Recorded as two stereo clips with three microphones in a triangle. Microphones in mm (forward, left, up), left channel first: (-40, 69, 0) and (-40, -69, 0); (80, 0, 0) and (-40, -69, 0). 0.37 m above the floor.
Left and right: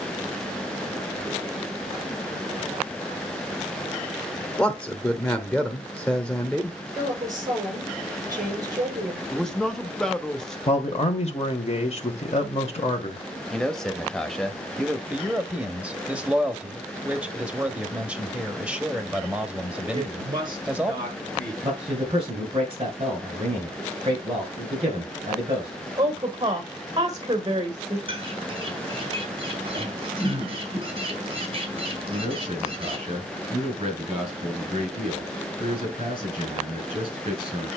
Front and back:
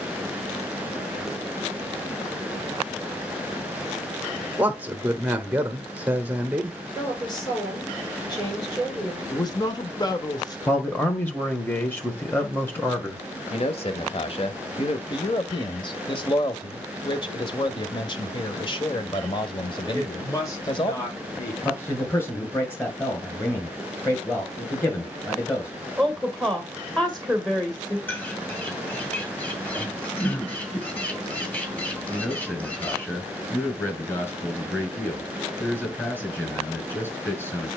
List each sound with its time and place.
4.6 s a man speaking: 155° left, 1.1 m
7.0 s a woman speaking: 30° right, 6 m
9.3 s a man speaking: 10° left, 1.1 m
10.7 s a man speaking: 100° left, 1.3 m
13.5 s a man speaking: 5° left, 1.1 m
15.1 s a man speaking: 10° right, 1.3 m
19.9 s a woman speaking: 35° right, 5.5 m
21.6 s a man speaking: 40° right, 4.5 m
26.0 s a woman speaking: 50° right, 1.7 m
28.1 s a bird: 50° right, 2 m
32.1 s a man speaking: 45° right, 4 m